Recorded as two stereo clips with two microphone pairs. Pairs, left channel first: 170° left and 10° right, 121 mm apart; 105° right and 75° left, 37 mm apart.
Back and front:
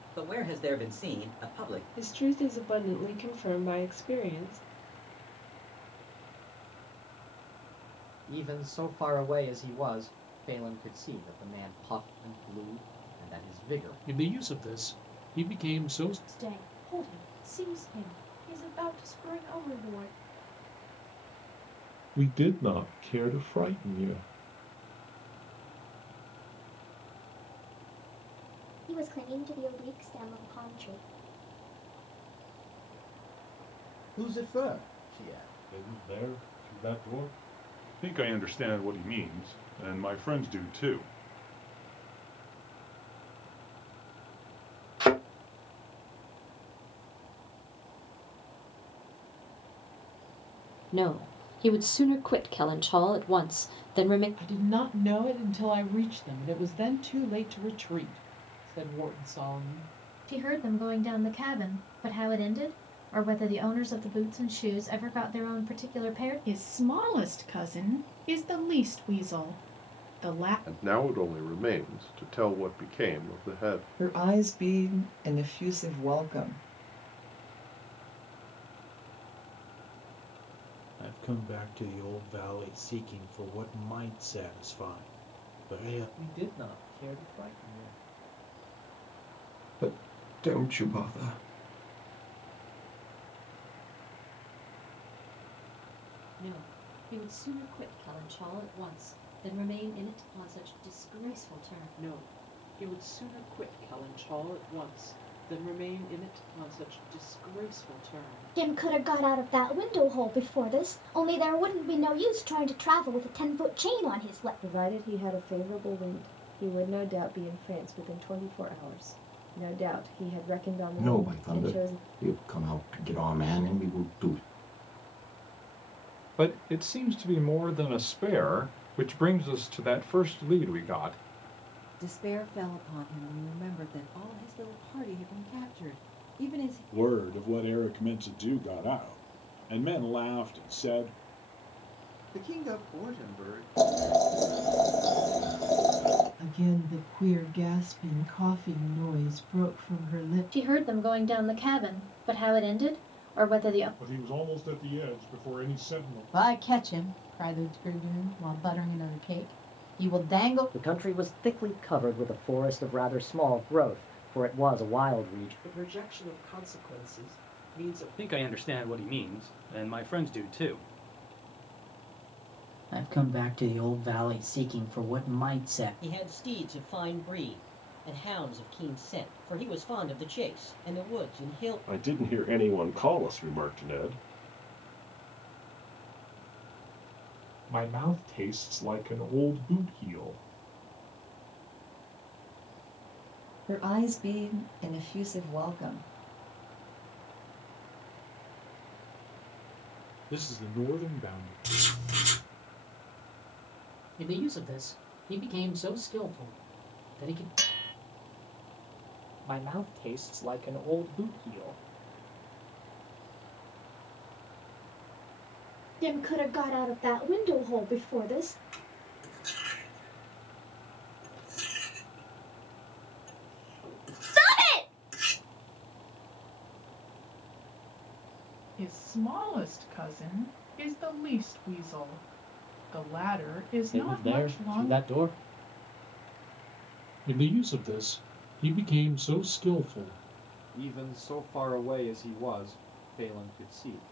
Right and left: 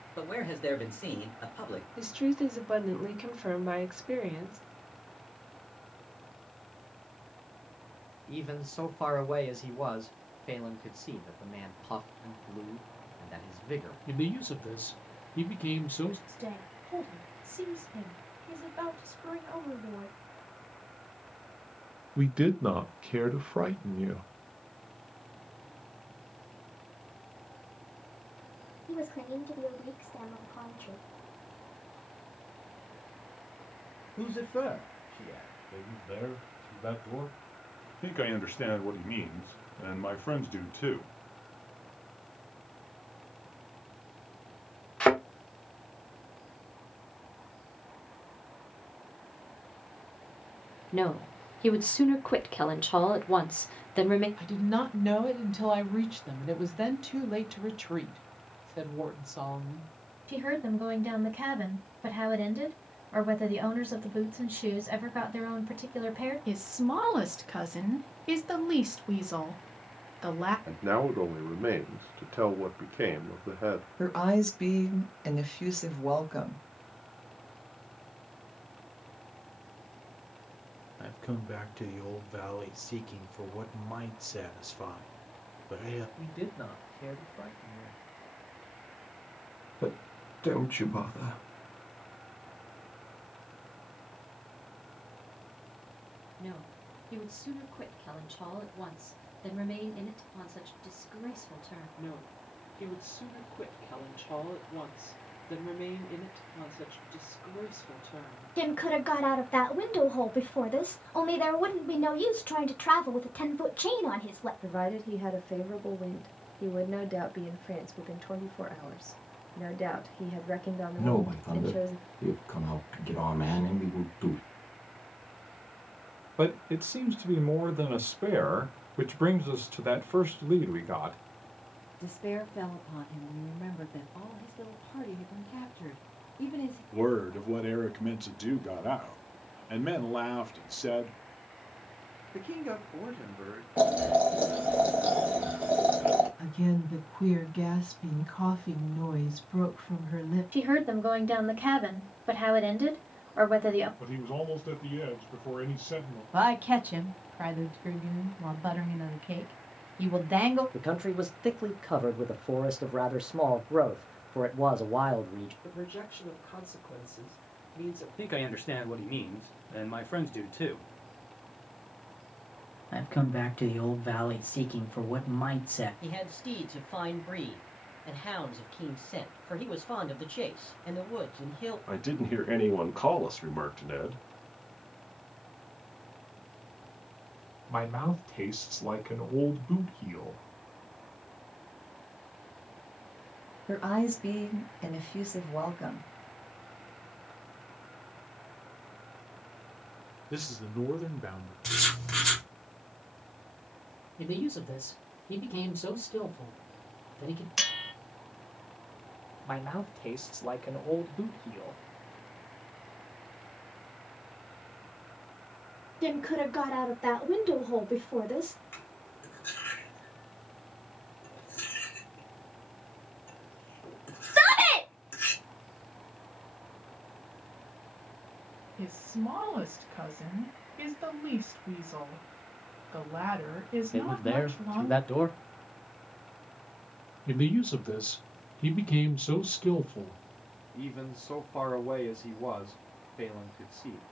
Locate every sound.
0.2 s a man speaking: 80° right, 1.3 m
2.0 s a woman speaking: 150° left, 0.8 m
8.3 s a man speaking: 35° right, 0.7 m
14.1 s a man speaking: 100° right, 0.8 m
16.3 s a woman speaking: 55° left, 1.3 m
22.2 s a man speaking: 10° left, 0.6 m
28.9 s a woman speaking: 100° right, 0.8 m
34.2 s a man speaking: 145° right, 1.0 m
35.7 s a man speaking: 175° right, 0.9 m
38.0 s a man speaking: 90° right, 0.8 m
45.0 s a thud: 45° right, 1.0 m
50.9 s a woman speaking: 155° right, 0.7 m
54.4 s a woman speaking: 5° right, 0.9 m
60.3 s a woman speaking: 50° left, 1.5 m
66.5 s a woman speaking: straight ahead, 0.8 m
70.7 s a man speaking: 75° left, 0.6 m
74.0 s a woman speaking: 25° right, 1.0 m
81.0 s a man speaking: 170° left, 0.8 m
86.2 s a man speaking: 40° right, 1.1 m
89.8 s a man speaking: 95° right, 1.4 m
96.4 s a woman speaking: 25° right, 1.1 m
102.0 s a woman speaking: 85° right, 1.1 m
108.6 s a woman speaking: 60° right, 1.0 m
114.6 s a woman speaking: 30° right, 1.0 m
121.0 s a man speaking: 105° right, 1.4 m
126.4 s a man speaking: 75° left, 0.7 m
132.0 s a woman speaking: 125° right, 0.6 m
136.9 s a man speaking: 165° left, 0.7 m
142.3 s a man speaking: 45° left, 0.9 m
143.8 s boiling: 115° left, 0.8 m
146.4 s a woman speaking: 30° right, 1.8 m
150.5 s a woman speaking: 40° left, 1.0 m
154.0 s a man speaking: 65° right, 0.8 m
156.3 s a woman speaking: 120° left, 0.8 m
160.7 s a man speaking: 120° left, 0.6 m
165.6 s a man speaking: 95° right, 1.4 m
168.2 s a man speaking: 115° right, 0.7 m
172.9 s a man speaking: 65° right, 1.0 m
176.0 s a man speaking: 160° right, 0.9 m
181.9 s a man speaking: 30° right, 0.9 m
187.7 s a man speaking: 25° right, 1.7 m
193.7 s a woman speaking: 50° right, 1.0 m
200.3 s a man speaking: 165° left, 0.8 m
201.6 s writing: 25° right, 1.4 m
204.2 s a man speaking: 95° right, 1.3 m
207.6 s a bell: 5° right, 0.5 m
209.4 s a man speaking: 40° right, 0.9 m
216.0 s a woman speaking: 5° right, 1.2 m
218.7 s cutlery clinking: 95° right, 1.4 m
224.4 s a shout: 70° left, 0.6 m
228.8 s a woman speaking: 70° left, 1.0 m
233.9 s a man speaking: 40° right, 0.6 m
237.3 s a man speaking: 50° right, 0.9 m
240.7 s a man speaking: 165° right, 0.7 m